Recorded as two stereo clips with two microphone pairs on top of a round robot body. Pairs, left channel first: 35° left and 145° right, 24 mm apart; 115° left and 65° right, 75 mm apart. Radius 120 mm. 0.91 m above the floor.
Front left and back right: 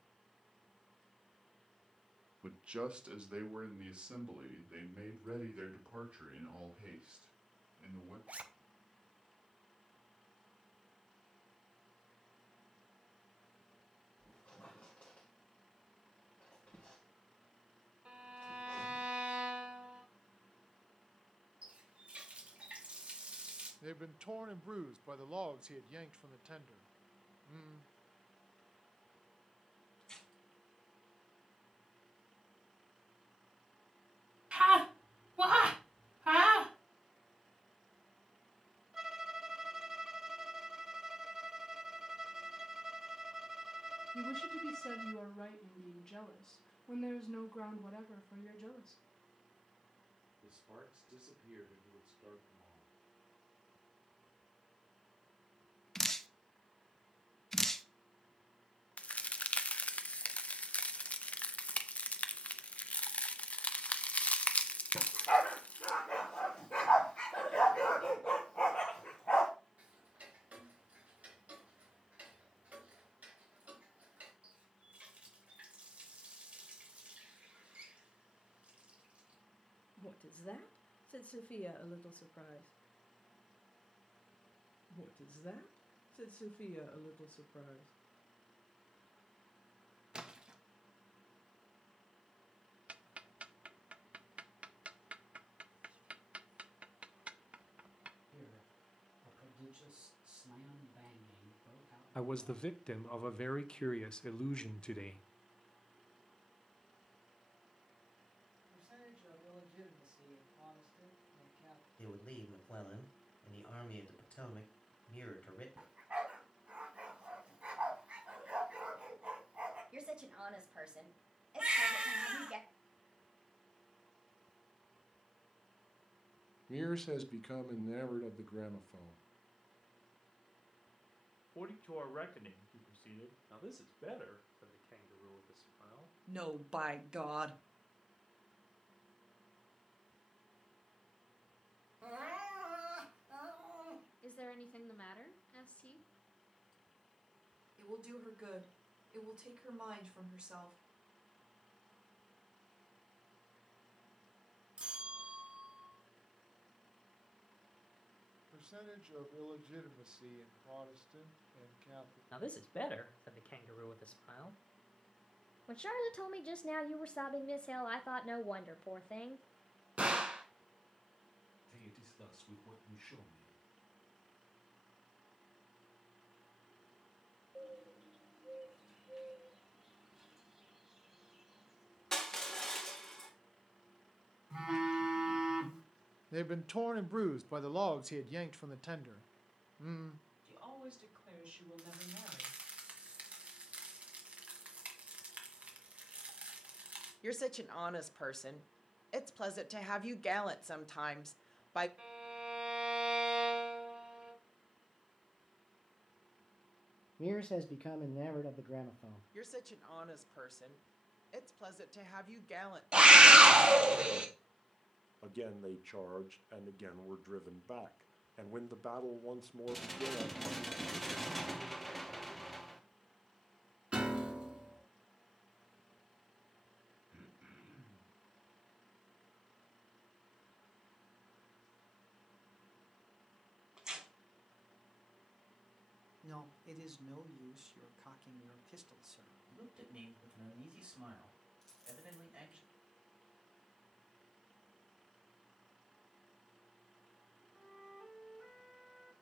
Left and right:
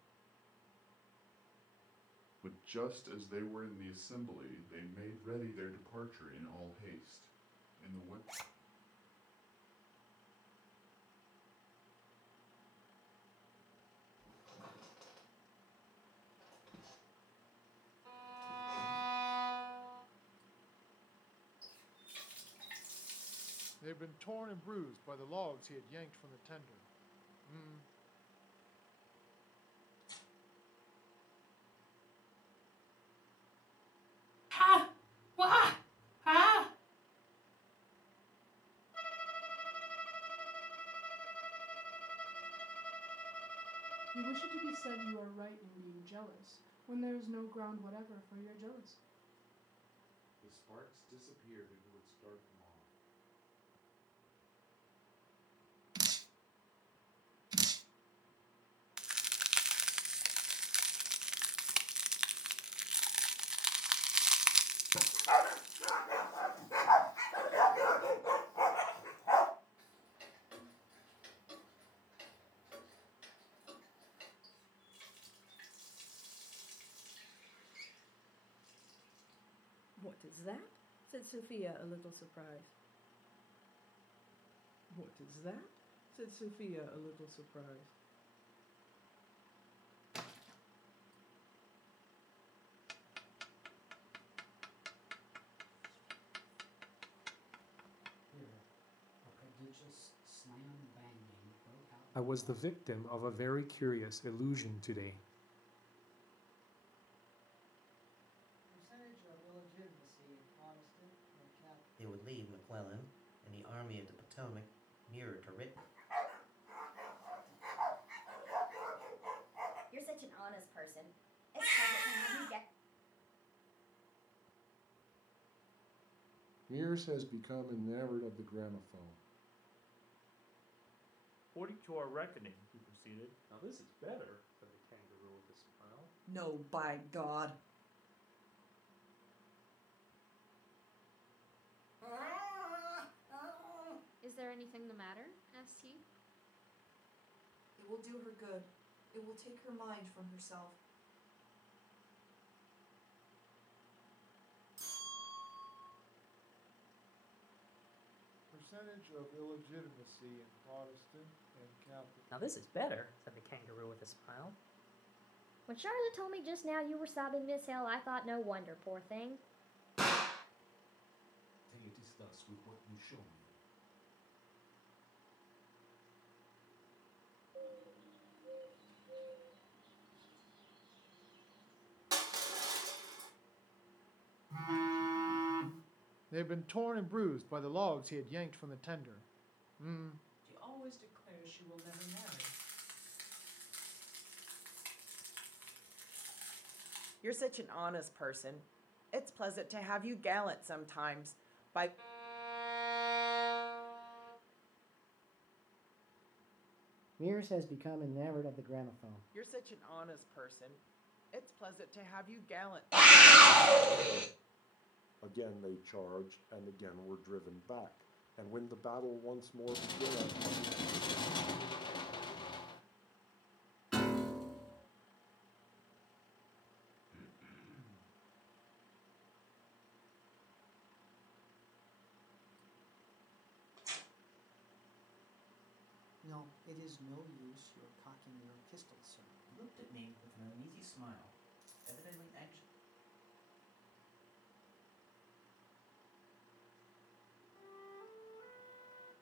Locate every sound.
2.4 s a man speaking: 135° right, 1.1 m; by 8.2 s 130° right, 5.5 m
8.3 s a zipper: 150° right, 0.8 m
14.2 s a squeak: 25° left, 1.2 m
18.1 s a violin: 105° right, 4.5 m
21.6 s a running tap: 135° right, 2.5 m
23.8 s a man speaking: 170° right, 0.7 m
30.0 s tearing paper: 105° left, 1.9 m
34.5 s a scream: 145° right, 3.5 m
38.9 s a violin: 175° right, 0.6 m
44.1 s a woman speaking: 30° right, 1.2 m
50.4 s a man speaking: 145° right, 2.5 m
56.0 s dripping: 40° right, 0.5 m
59.0 s a crack: 15° left, 0.6 m
65.0 s a dog barking: 70° left, 1.0 m
69.8 s ticking: 135° right, 0.7 m
74.4 s a running tap: 140° right, 3.5 m
80.0 s a woman speaking: 55° left, 0.8 m
84.9 s a woman speaking: 50° left, 0.9 m
90.1 s a splash: 145° right, 1.5 m
92.9 s ticking: 155° right, 0.5 m
98.3 s a man speaking: 145° right, 3 m
102.2 s a man speaking: 95° left, 0.6 m
108.7 s a man speaking: 135° right, 5 m
112.0 s a man speaking: 10° left, 2 m
115.8 s a dog barking: 145° right, 3.5 m
119.9 s a woman speaking: 125° right, 2 m
121.6 s a baby crying: 125° right, 5 m
126.7 s a man speaking: 45° right, 1.0 m
131.6 s a man speaking: 60° left, 1.1 m
133.5 s a man speaking: 70° right, 1.1 m
136.3 s a woman speaking: 105° right, 1.3 m
142.0 s crying: 130° right, 2.0 m
144.2 s a woman speaking: 10° left, 1.1 m
147.8 s a woman speaking: 115° right, 3.5 m
154.8 s a bell: 105° right, 2.5 m
158.5 s a man speaking: 125° right, 1.3 m
162.3 s a man speaking: 70° left, 0.7 m
165.7 s a woman speaking: 5° right, 0.7 m
170.0 s a gunshot: 155° right, 2.5 m
171.7 s a man speaking: 105° left, 1.6 m
177.6 s a bird: 70° right, 1.0 m
182.1 s crushing: 25° right, 1.2 m
184.5 s a phone buzzing: 95° right, 3 m
186.3 s a man speaking: 125° right, 0.5 m
190.4 s a woman speaking: 125° right, 5.5 m
191.8 s a crack: 130° right, 1.8 m
197.2 s a woman speaking: 60° right, 0.8 m
202.0 s a violin: 125° right, 6 m
207.2 s a man speaking: 15° right, 0.6 m
209.3 s a woman speaking: 155° left, 0.8 m
212.9 s a scream: 135° right, 2.5 m
215.2 s a man speaking: 130° left, 0.8 m
219.7 s dishes clattering: 115° left, 0.6 m
223.9 s a piano: 155° right, 2.5 m
227.1 s throat clearing: 150° right, 2.5 m
233.8 s tearing paper: 100° right, 3.5 m
236.2 s a man speaking: 80° right, 1.1 m
239.5 s a man speaking: 110° right, 4.5 m
241.6 s a dropped coin: 25° right, 0.7 m
247.5 s a flute: 125° left, 1.5 m